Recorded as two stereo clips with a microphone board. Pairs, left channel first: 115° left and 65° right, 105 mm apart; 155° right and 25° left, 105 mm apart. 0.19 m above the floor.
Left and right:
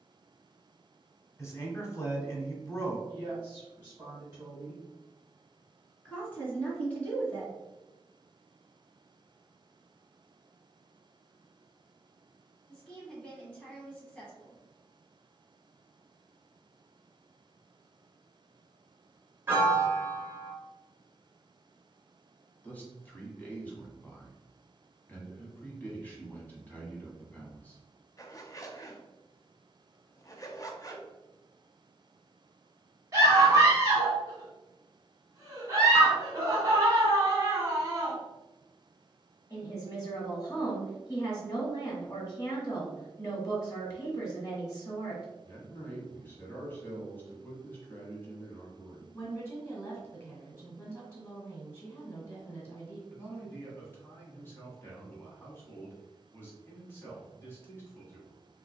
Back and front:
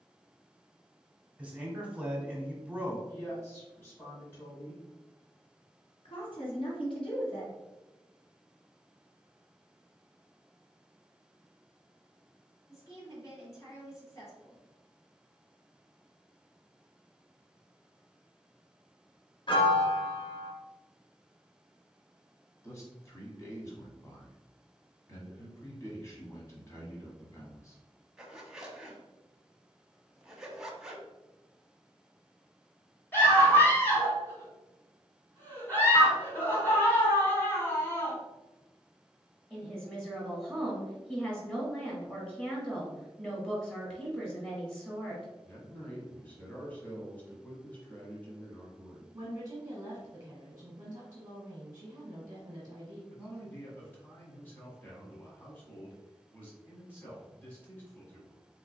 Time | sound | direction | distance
1.4 | a man speaking | 85° left | 1.1 m
3.1 | a woman speaking | 100° right | 1.7 m
6.0 | a woman speaking | 175° right | 2.0 m
12.7 | a woman speaking | 175° right | 1.7 m
19.5 | a piano | 130° right | 1.0 m
22.6 | a man speaking | 170° left | 1.3 m
28.2 | a zipper | 100° left | 0.6 m
33.1 | a scream | 105° right | 1.8 m
39.5 | a woman speaking | 130° left | 1.4 m
45.4 | a man speaking | 150° left | 1.1 m
49.1 | a woman speaking | 60° left | 1.6 m
53.1 | a man speaking | 155° left | 1.5 m